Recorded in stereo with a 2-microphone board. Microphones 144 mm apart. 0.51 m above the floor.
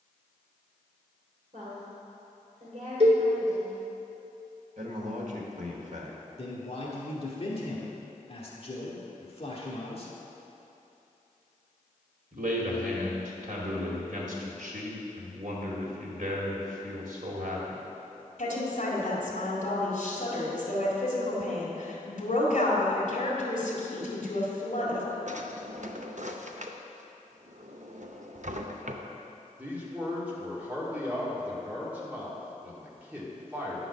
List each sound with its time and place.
1.5 s a woman speaking: 50° right (ahead or behind), 2 m
3.0 s a cowbell: 45° right (ahead or behind), 1.7 m
4.8 s a man speaking: 60° right (ahead or behind), 1.3 m
6.4 s a man speaking: 45° left (ahead or behind), 1.3 m
12.3 s a man speaking: 65° right (ahead or behind), 1.5 m
18.4 s a woman speaking: 60° left (ahead or behind), 1.9 m
25.3 s a drawer: 55° right (ahead or behind), 0.5 m
29.6 s a man speaking: 10° right (ahead or behind), 1.6 m